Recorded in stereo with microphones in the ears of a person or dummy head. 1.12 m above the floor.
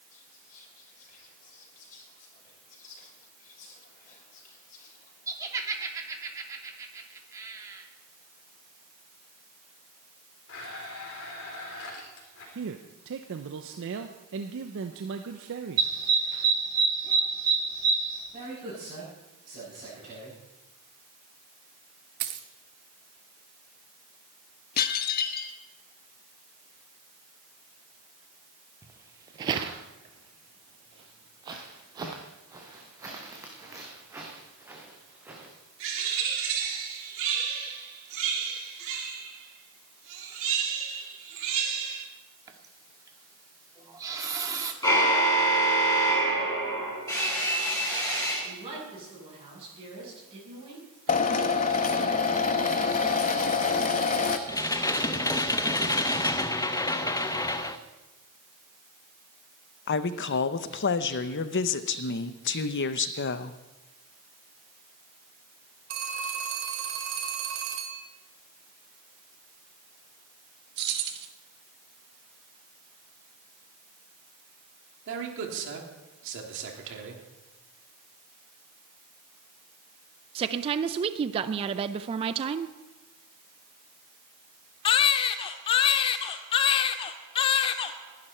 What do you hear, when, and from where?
0.1 s whispering: 40° left (ahead or behind), 6 m
5.3 s laughter: 20° right (ahead or behind), 3 m
10.5 s a blender: 65° left (ahead or behind), 3.5 m
12.6 s a man speaking: 65° right (ahead or behind), 0.9 m
15.8 s a dog barking: 25° right (ahead or behind), 7.5 m
18.3 s a man speaking: 40° right (ahead or behind), 8.5 m
22.2 s a dropped coin: 45° right (ahead or behind), 0.9 m
24.8 s dishes clattering: 45° left (ahead or behind), 1.1 m
28.8 s footsteps: 20° right (ahead or behind), 1.5 m; by 35.5 s 10° right (ahead or behind), 4.5 m
35.8 s a bird: 70° right (ahead or behind), 3 m
42.5 s a running tap: 20° right (ahead or behind), 1.6 m
44.8 s a car horn: 20° left (ahead or behind), 5.5 m
47.1 s a hair dryer: 15° left (ahead or behind), 6.5 m
48.4 s a woman speaking: 35° right (ahead or behind), 9.5 m
51.1 s a drill: 40° left (ahead or behind), 0.9 m
54.5 s dishes clattering: 20° left (ahead or behind), 0.7 m
59.9 s a woman speaking: 55° left (ahead or behind), 0.7 m
65.9 s a phone ringing: 75° right (ahead or behind), 2.5 m
70.8 s keys jangling: 55° right (ahead or behind), 1.8 m
75.1 s a man speaking: 70° right (ahead or behind), 3 m
80.3 s a woman speaking: 30° right (ahead or behind), 0.5 m
84.8 s a baby crying: 25° left (ahead or behind), 0.8 m